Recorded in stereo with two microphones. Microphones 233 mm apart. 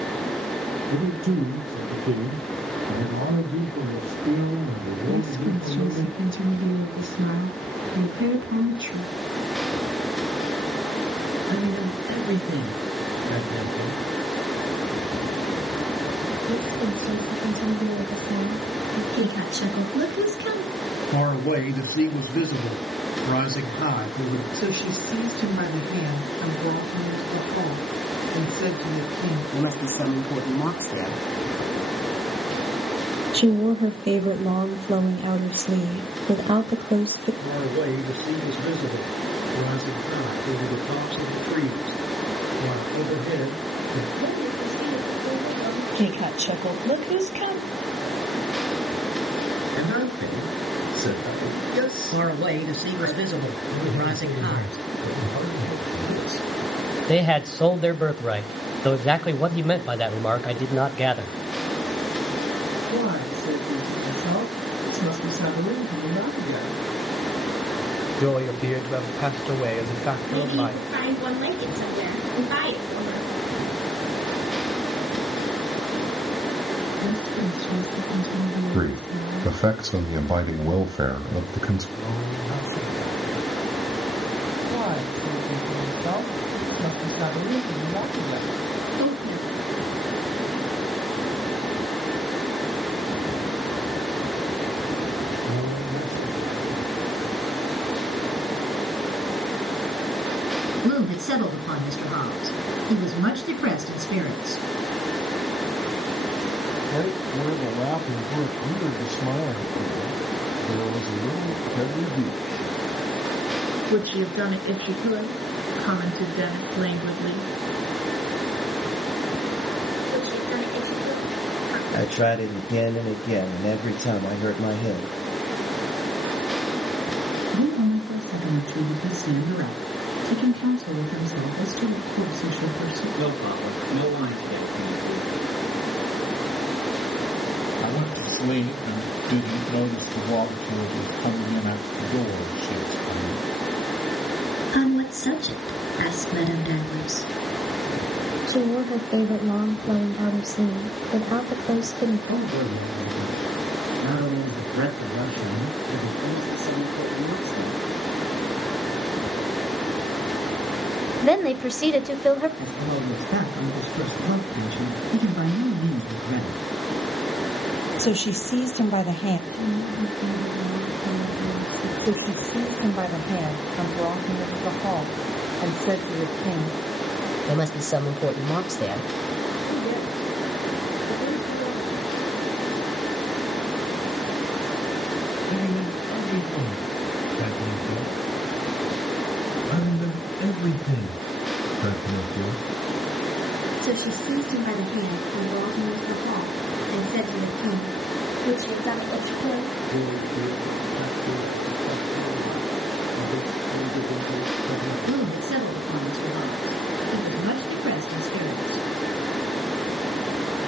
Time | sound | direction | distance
0.9 | a man speaking | 60° right (ahead or behind) | 7.5 m
5.1 | a woman speaking | 60° right (ahead or behind) | 3.5 m
11.5 | a man speaking | 45° right (ahead or behind) | 4.5 m
16.5 | a woman speaking | 35° right (ahead or behind) | 1.7 m
19.1 | a woman speaking | 50° right (ahead or behind) | 3 m
21.1 | a man speaking | 40° left (ahead or behind) | 2.5 m
24.5 | a woman speaking | 55° right (ahead or behind) | 3 m
29.5 | a woman speaking | 10° left (ahead or behind) | 2 m
33.3 | a woman speaking | 25° right (ahead or behind) | 1.1 m
37.4 | a man speaking | 55° right (ahead or behind) | 5 m
44.2 | a woman speaking | 40° right (ahead or behind) | 6.5 m
46.0 | a woman speaking | 30° right (ahead or behind) | 1.5 m
49.7 | a man speaking | 60° right (ahead or behind) | 5 m
52.1 | a man speaking | 55° right (ahead or behind) | 2 m
53.7 | a man speaking | 45° right (ahead or behind) | 8.5 m
57.1 | a man speaking | 5° left (ahead or behind) | 1.1 m
62.9 | a woman speaking | 65° right (ahead or behind) | 5.5 m
68.2 | a man speaking | centre (ahead or behind) | 1.6 m
70.3 | a woman speaking | 60° right (ahead or behind) | 5 m
77.0 | a woman speaking | 50° right (ahead or behind) | 8.5 m
78.7 | a man speaking | 15° right (ahead or behind) | 1.2 m
82.0 | a man speaking | 10° left (ahead or behind) | 2.5 m
84.7 | a woman speaking | 15° right (ahead or behind) | 1.8 m
89.0 | a woman speaking | 75° right (ahead or behind) | 3.5 m
95.5 | a man speaking | 55° right (ahead or behind) | 8 m
100.8 | a woman speaking | 65° right (ahead or behind) | 4 m
106.9 | a man speaking | 5° left (ahead or behind) | 1.5 m
113.9 | a woman speaking | 75° right (ahead or behind) | 3 m
120.1 | a woman speaking | 55° right (ahead or behind) | 3 m
121.9 | a man speaking | 30° left (ahead or behind) | 1.1 m
127.5 | a woman speaking | 75° right (ahead or behind) | 5 m
133.2 | a man speaking | 75° right (ahead or behind) | 5.5 m
137.8 | a man speaking | 35° left (ahead or behind) | 1.5 m
144.7 | a woman speaking | 45° left (ahead or behind) | 3.5 m
148.5 | a woman speaking | 15° right (ahead or behind) | 1.0 m
152.3 | a man speaking | 80° right | 5 m
156.2 | a woman speaking | 70° right (ahead or behind) | 6 m
161.2 | a woman speaking | centre (ahead or behind) | 0.9 m
162.6 | a man speaking | 55° right (ahead or behind) | 2.5 m
168.0 | a woman speaking | 25° left (ahead or behind) | 1.4 m
169.5 | a woman speaking | 75° right (ahead or behind) | 4 m
172.0 | a woman speaking | 10° right (ahead or behind) | 1.1 m
177.5 | a woman speaking | 5° left (ahead or behind) | 1.0 m
179.7 | a woman speaking | 35° left (ahead or behind) | 3 m
185.5 | a man speaking | 35° left (ahead or behind) | 2 m
189.7 | a man speaking | 45° left (ahead or behind) | 3.5 m
193.8 | a woman speaking | 40° right (ahead or behind) | 4 m
198.4 | a woman speaking | 15° left (ahead or behind) | 2.5 m
199.9 | a man speaking | 60° right (ahead or behind) | 7 m
205.1 | a woman speaking | 75° right (ahead or behind) | 5.5 m